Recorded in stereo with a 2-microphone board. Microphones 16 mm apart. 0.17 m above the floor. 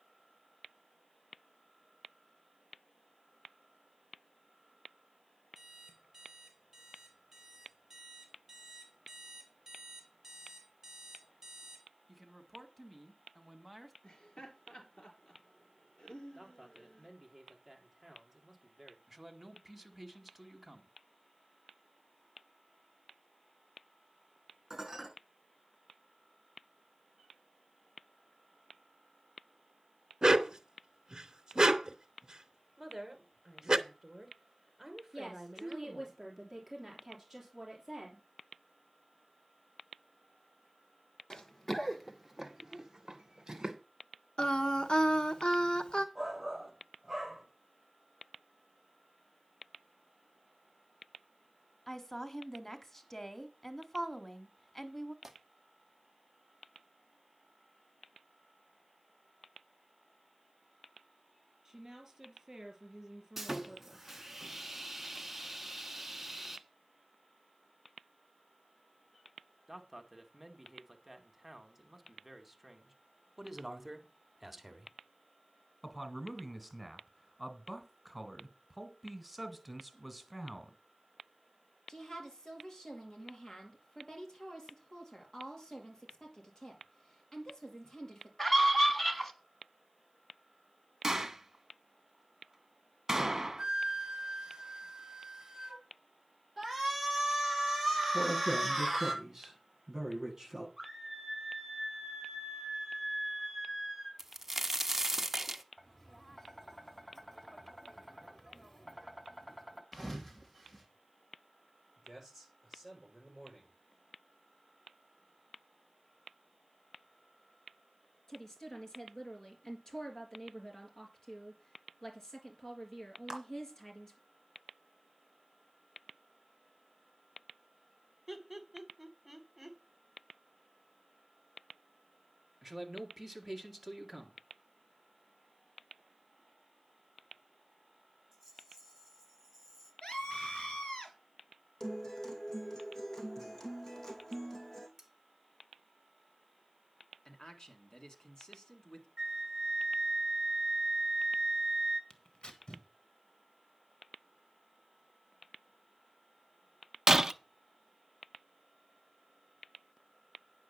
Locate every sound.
5.5 s an alarm clock: 20° right (ahead or behind), 2.5 m
12.1 s a man speaking: centre (ahead or behind), 1.2 m
14.0 s laughter: 55° left (ahead or behind), 2.5 m
16.4 s a man speaking: centre (ahead or behind), 3 m
19.1 s a man speaking: 5° right (ahead or behind), 1.5 m
24.7 s dishes clattering: 20° right (ahead or behind), 6 m
30.2 s a dog barking: 45° right (ahead or behind), 0.7 m
32.8 s a woman speaking: 15° right (ahead or behind), 2.5 m
35.1 s a woman speaking: centre (ahead or behind), 3 m
41.3 s running footsteps: 40° left (ahead or behind), 1.2 m; by 43.8 s 40° right (ahead or behind), 2 m
44.4 s singing: 55° left (ahead or behind), 1.0 m
46.1 s a shout: 10° right (ahead or behind), 4.5 m
51.9 s a woman speaking: 15° left (ahead or behind), 1.2 m
55.2 s tearing paper: 10° right (ahead or behind), 1.2 m
61.6 s a woman speaking: 30° right (ahead or behind), 3 m
63.4 s sawing: 10° right (ahead or behind), 1.0 m
69.7 s a man speaking: 15° right (ahead or behind), 1.1 m
73.4 s a man speaking: 15° right (ahead or behind), 1.1 m
75.8 s a man speaking: centre (ahead or behind), 1.7 m
81.9 s a woman speaking: 35° left (ahead or behind), 4 m
88.4 s a scream: 15° left (ahead or behind), 1.5 m
91.0 s a gunshot: 30° right (ahead or behind), 1.6 m
93.6 s a flute: 35° right (ahead or behind), 1.7 m
96.6 s a shout: 5° right (ahead or behind), 6.5 m
98.1 s a man speaking: 15° right (ahead or behind), 7.5 m
100.8 s a scream: 10° right (ahead or behind), 4.5 m
104.2 s a crack: 20° right (ahead or behind), 0.7 m
105.8 s tapping: 10° left (ahead or behind), 1.3 m
109.9 s a thud: 10° left (ahead or behind), 3 m
112.0 s a man speaking: centre (ahead or behind), 8.5 m
118.3 s a woman speaking: 30° left (ahead or behind), 3.5 m
123.3 s a clap: 30° right (ahead or behind), 2.5 m
128.3 s laughter: 15° right (ahead or behind), 1.2 m
132.6 s a man speaking: centre (ahead or behind), 2 m
138.3 s a rattle: 20° right (ahead or behind), 6 m
140.0 s a scream: 60° left (ahead or behind), 3 m
141.8 s a guitar: 25° left (ahead or behind), 2.5 m
145.0 s cutlery clinking: 15° right (ahead or behind), 1.7 m
147.2 s a man speaking: 40° left (ahead or behind), 1.8 m
149.2 s a flute: 25° right (ahead or behind), 2 m
152.1 s tearing paper: 50° left (ahead or behind), 1.5 m
157.1 s breaking glass: 30° right (ahead or behind), 0.6 m